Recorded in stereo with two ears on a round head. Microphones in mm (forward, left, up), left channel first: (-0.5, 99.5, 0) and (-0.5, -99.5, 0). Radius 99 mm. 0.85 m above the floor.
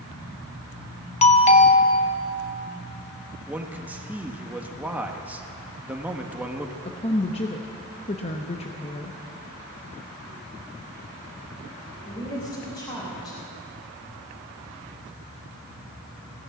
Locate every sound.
1.2 s a doorbell: 30° left (ahead or behind), 1.2 m
3.5 s a man speaking: 5° right (ahead or behind), 1.2 m
6.8 s a woman speaking: 30° left (ahead or behind), 0.8 m
12.1 s a woman speaking: 20° left (ahead or behind), 3.5 m